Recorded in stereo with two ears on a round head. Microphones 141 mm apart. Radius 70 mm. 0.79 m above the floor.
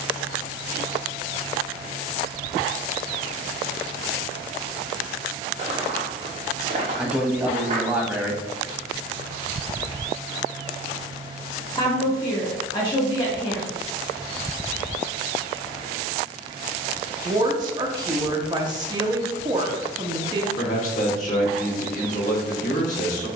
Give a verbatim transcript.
I joined the others in the library. Have no fear. I shall be at hand. Wards are cured by scaling forth from the big. Perhaps that uh, means begin to look at the viewers as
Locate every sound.
5.6 s footsteps: 35° right (ahead or behind), 1.3 m
7.0 s a man speaking: 5° right (ahead or behind), 0.6 m
11.8 s a woman speaking: 30° left (ahead or behind), 1.0 m
17.2 s a woman speaking: 25° right (ahead or behind), 0.9 m
20.6 s a man speaking: 55° left (ahead or behind), 1.4 m